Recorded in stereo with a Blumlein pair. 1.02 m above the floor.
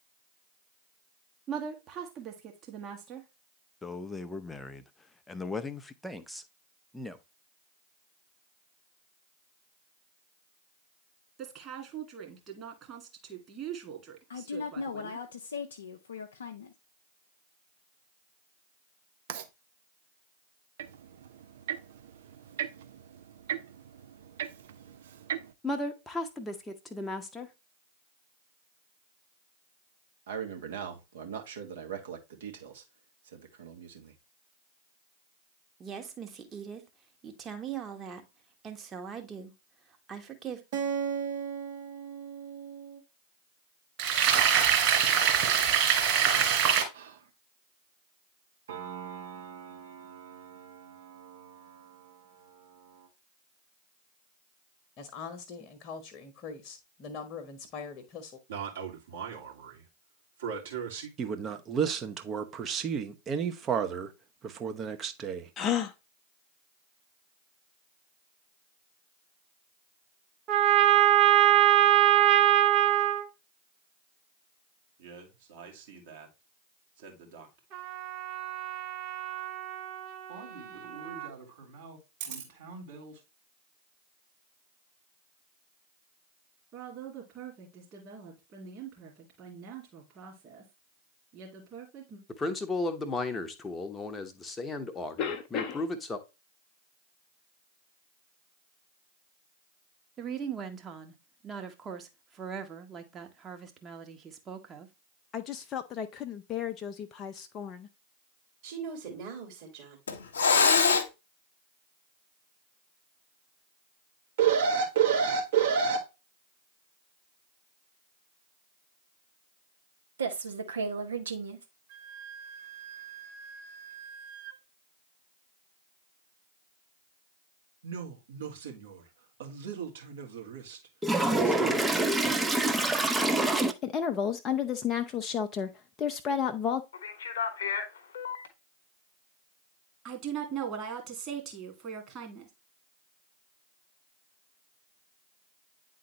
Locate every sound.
1.5 s a woman speaking: 30° right, 1.1 m
3.8 s a man speaking: 10° left, 0.6 m
6.0 s a man speaking: straight ahead, 0.7 m
11.4 s a woman speaking: 30° right, 2 m
14.3 s a woman speaking: 65° left, 0.5 m
19.3 s writing: 50° right, 0.7 m
20.8 s ticking: 60° right, 0.6 m
25.6 s a woman speaking: 10° left, 0.9 m
30.3 s a man speaking: 60° right, 1.4 m
35.8 s a woman speaking: 25° right, 1.3 m
40.7 s a guitar: 55° right, 1.8 m
44.0 s frying: 40° right, 3 m
46.9 s whispering: 60° right, 1.3 m
48.7 s a piano: 65° right, 1.6 m
55.0 s a woman speaking: 35° left, 1.1 m
58.5 s a man speaking: 65° right, 2.5 m
61.2 s a man speaking: 25° right, 0.8 m
65.6 s a gasp: 30° left, 0.7 m
70.5 s a trumpet: 35° right, 0.9 m
75.0 s a man speaking: 55° right, 2 m
77.7 s a trumpet: 40° right, 0.9 m
80.3 s a man speaking: 55° right, 3 m
82.2 s a camera shutter: 50° right, 2.5 m
86.7 s a woman speaking: 35° right, 2.5 m
92.3 s a man speaking: 15° left, 0.9 m
95.2 s a cough: 45° left, 0.7 m
100.2 s a woman speaking: 25° right, 1.2 m
105.3 s a woman speaking: 30° left, 0.5 m
108.6 s a woman speaking: 45° right, 2.5 m
110.1 s a hiss: 65° left, 1.0 m
114.4 s an alarm: 55° right, 1.8 m
120.2 s a woman speaking: 70° right, 1.1 m
121.9 s a flute: 50° right, 1.9 m
127.8 s a woman speaking: 60° right, 1.9 m
131.0 s a toilet flushing: 5° right, 0.6 m
133.8 s a woman speaking: 25° left, 0.6 m
136.9 s a man speaking: 65° left, 1.2 m
140.1 s a woman speaking: 30° right, 2 m